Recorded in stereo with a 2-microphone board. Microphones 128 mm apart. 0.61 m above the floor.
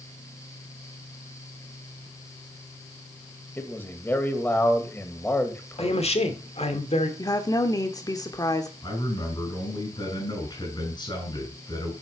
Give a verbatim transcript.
It was a very loud and large purr. I am ashamed. I am very... You have no need to be surprised. I remembered only that a note had been sounded that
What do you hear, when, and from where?
3.6 s a man speaking: 15° left (ahead or behind), 2.5 m
5.8 s a man speaking: 55° left (ahead or behind), 1.7 m
7.2 s a woman speaking: 30° left (ahead or behind), 1.7 m
8.8 s a man speaking: 35° left (ahead or behind), 8 m